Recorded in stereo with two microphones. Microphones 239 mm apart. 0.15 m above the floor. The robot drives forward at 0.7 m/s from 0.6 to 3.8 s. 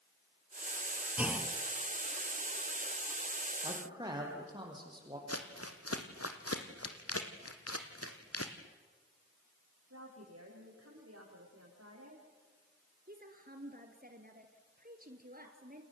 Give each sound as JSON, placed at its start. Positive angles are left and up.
{"t": 1.2, "sound": "a clunk", "side_deg": -5, "distance_m": 1.6}
{"t": 3.6, "sound": "a man speaking", "side_deg": -20, "distance_m": 6.0}
{"t": 5.3, "sound": "crumpling", "side_deg": 80, "distance_m": 2.0}
{"t": 9.9, "sound": "a woman speaking", "side_deg": -85, "distance_m": 9.0}
{"t": 13.1, "sound": "a woman speaking", "side_deg": -40, "distance_m": 2.5}